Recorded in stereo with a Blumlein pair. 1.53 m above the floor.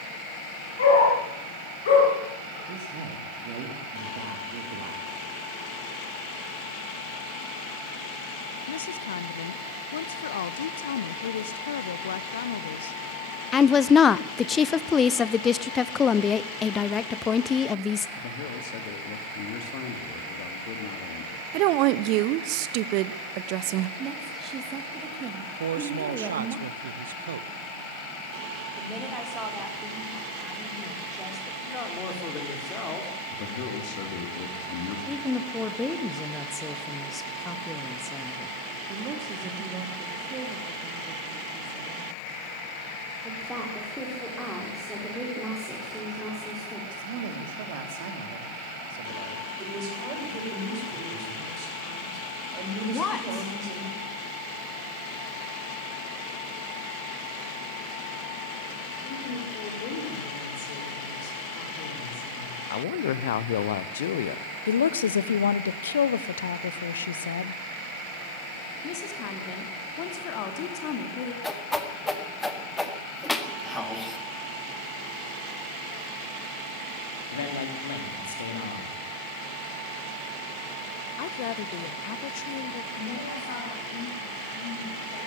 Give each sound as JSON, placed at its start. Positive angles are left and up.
{"t": 0.8, "sound": "a dog barking", "azimuth_deg": 65, "distance_m": 8.0}
{"t": 2.7, "sound": "a man speaking", "azimuth_deg": -50, "distance_m": 2.0}
{"t": 8.7, "sound": "a woman speaking", "azimuth_deg": 65, "distance_m": 0.5}
{"t": 13.5, "sound": "a woman speaking", "azimuth_deg": 20, "distance_m": 0.6}
{"t": 18.2, "sound": "a man speaking", "azimuth_deg": 50, "distance_m": 2.5}
{"t": 21.5, "sound": "a woman speaking", "azimuth_deg": -40, "distance_m": 0.9}
{"t": 24.0, "sound": "a woman speaking", "azimuth_deg": -30, "distance_m": 3.0}
{"t": 25.6, "sound": "a man speaking", "azimuth_deg": -65, "distance_m": 0.8}
{"t": 28.8, "sound": "a woman speaking", "azimuth_deg": -10, "distance_m": 5.5}
{"t": 31.6, "sound": "a man speaking", "azimuth_deg": 25, "distance_m": 4.5}
{"t": 33.3, "sound": "a man speaking", "azimuth_deg": 50, "distance_m": 3.0}
{"t": 35.1, "sound": "a woman speaking", "azimuth_deg": 10, "distance_m": 1.8}
{"t": 38.9, "sound": "a woman speaking", "azimuth_deg": -35, "distance_m": 2.5}
{"t": 43.2, "sound": "a woman speaking", "azimuth_deg": -5, "distance_m": 5.0}
{"t": 46.9, "sound": "a man speaking", "azimuth_deg": -55, "distance_m": 3.0}
{"t": 49.6, "sound": "a woman speaking", "azimuth_deg": -35, "distance_m": 9.0}
{"t": 52.9, "sound": "a woman speaking", "azimuth_deg": 20, "distance_m": 1.4}
{"t": 59.0, "sound": "a woman speaking", "azimuth_deg": 50, "distance_m": 6.0}
{"t": 62.7, "sound": "a woman speaking", "azimuth_deg": 60, "distance_m": 0.9}
{"t": 64.7, "sound": "a woman speaking", "azimuth_deg": 70, "distance_m": 0.7}
{"t": 68.8, "sound": "a woman speaking", "azimuth_deg": 40, "distance_m": 2.5}
{"t": 71.4, "sound": "a whoosh", "azimuth_deg": 5, "distance_m": 2.0}
{"t": 77.3, "sound": "a man speaking", "azimuth_deg": 65, "distance_m": 3.0}
{"t": 81.2, "sound": "a woman speaking", "azimuth_deg": 50, "distance_m": 0.8}
{"t": 82.9, "sound": "a woman speaking", "azimuth_deg": 55, "distance_m": 7.5}